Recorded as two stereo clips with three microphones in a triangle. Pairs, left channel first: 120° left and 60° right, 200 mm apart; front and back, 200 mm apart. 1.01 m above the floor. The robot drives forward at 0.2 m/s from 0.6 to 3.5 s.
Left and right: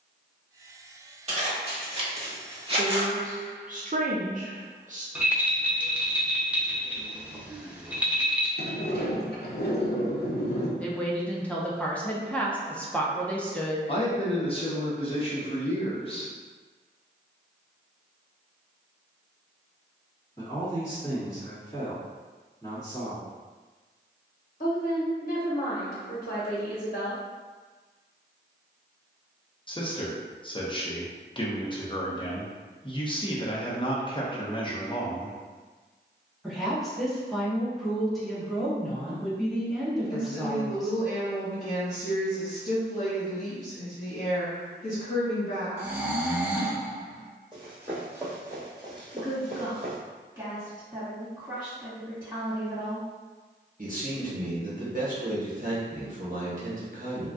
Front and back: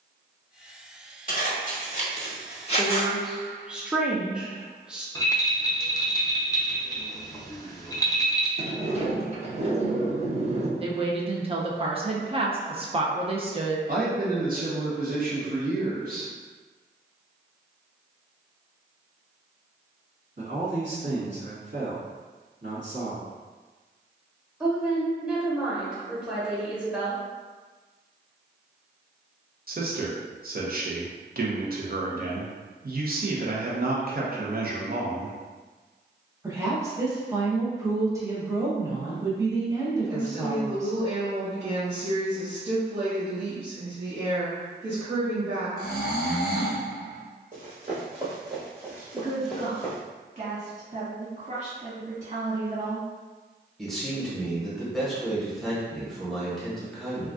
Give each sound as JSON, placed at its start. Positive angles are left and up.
{"t": 1.3, "sound": "a zipper", "azimuth_deg": -15, "distance_m": 1.1}
{"t": 2.8, "sound": "a woman speaking", "azimuth_deg": -75, "distance_m": 0.5}
{"t": 5.2, "sound": "a rattle", "azimuth_deg": 10, "distance_m": 0.6}
{"t": 8.6, "sound": "a sliding door", "azimuth_deg": 135, "distance_m": 0.6}
{"t": 10.8, "sound": "a woman speaking", "azimuth_deg": -165, "distance_m": 0.5}
{"t": 13.9, "sound": "a man speaking", "azimuth_deg": 170, "distance_m": 0.9}
{"t": 20.4, "sound": "a man speaking", "azimuth_deg": -170, "distance_m": 1.3}
{"t": 24.6, "sound": "a woman speaking", "azimuth_deg": 100, "distance_m": 0.9}
{"t": 29.7, "sound": "a man speaking", "azimuth_deg": 175, "distance_m": 0.7}
{"t": 36.4, "sound": "a woman speaking", "azimuth_deg": -155, "distance_m": 0.7}
{"t": 40.1, "sound": "a woman speaking", "azimuth_deg": 135, "distance_m": 1.1}
{"t": 45.8, "sound": "snoring", "azimuth_deg": 20, "distance_m": 0.7}
{"t": 47.5, "sound": "running footsteps", "azimuth_deg": -145, "distance_m": 1.7}
{"t": 49.1, "sound": "a woman speaking", "azimuth_deg": -140, "distance_m": 1.7}
{"t": 53.8, "sound": "a man speaking", "azimuth_deg": -90, "distance_m": 1.2}